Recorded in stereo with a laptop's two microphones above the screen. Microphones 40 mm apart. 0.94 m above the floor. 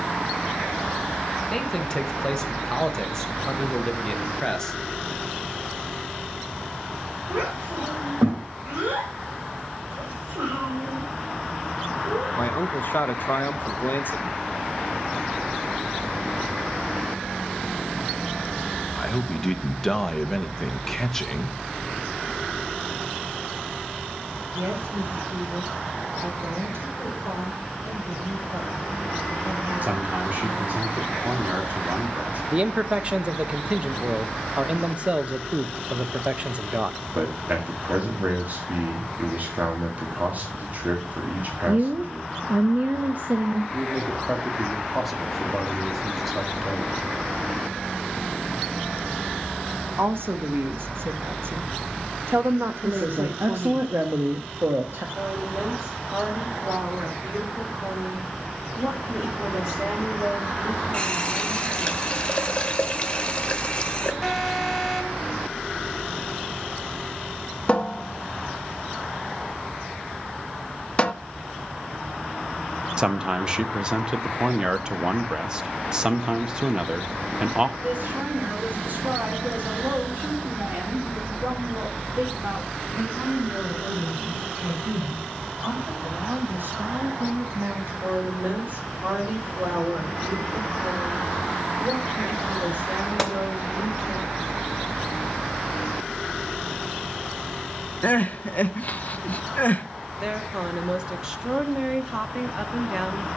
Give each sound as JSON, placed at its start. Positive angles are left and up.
{"t": 1.5, "sound": "a man speaking", "side_deg": 15, "distance_m": 1.0}
{"t": 7.3, "sound": "a child speaking", "side_deg": -60, "distance_m": 2.5}
{"t": 12.4, "sound": "a man speaking", "side_deg": 55, "distance_m": 0.6}
{"t": 18.9, "sound": "a man speaking", "side_deg": 10, "distance_m": 0.9}
{"t": 24.5, "sound": "a woman speaking", "side_deg": -80, "distance_m": 4.5}
{"t": 29.8, "sound": "a man speaking", "side_deg": -45, "distance_m": 2.0}
{"t": 32.5, "sound": "a man speaking", "side_deg": -30, "distance_m": 0.7}
{"t": 37.1, "sound": "a man speaking", "side_deg": -50, "distance_m": 1.9}
{"t": 41.7, "sound": "a woman speaking", "side_deg": -45, "distance_m": 0.5}
{"t": 43.7, "sound": "a man speaking", "side_deg": 0, "distance_m": 1.4}
{"t": 50.0, "sound": "a woman speaking", "side_deg": -70, "distance_m": 1.0}
{"t": 52.8, "sound": "a woman speaking", "side_deg": -70, "distance_m": 1.1}
{"t": 55.1, "sound": "a woman speaking", "side_deg": -35, "distance_m": 2.5}
{"t": 60.9, "sound": "a running tap", "side_deg": 25, "distance_m": 1.4}
{"t": 64.2, "sound": "an alarm", "side_deg": -5, "distance_m": 3.0}
{"t": 67.7, "sound": "a cupboard door", "side_deg": 25, "distance_m": 0.8}
{"t": 73.0, "sound": "a man speaking", "side_deg": -20, "distance_m": 0.9}
{"t": 77.8, "sound": "a woman speaking", "side_deg": -50, "distance_m": 3.0}
{"t": 82.9, "sound": "a woman speaking", "side_deg": -35, "distance_m": 4.5}
{"t": 86.0, "sound": "a woman speaking", "side_deg": -55, "distance_m": 1.6}
{"t": 88.0, "sound": "a woman speaking", "side_deg": -45, "distance_m": 3.0}
{"t": 93.2, "sound": "a gunshot", "side_deg": 5, "distance_m": 0.9}
{"t": 98.0, "sound": "crying", "side_deg": 40, "distance_m": 0.6}
{"t": 100.2, "sound": "a woman speaking", "side_deg": -20, "distance_m": 1.2}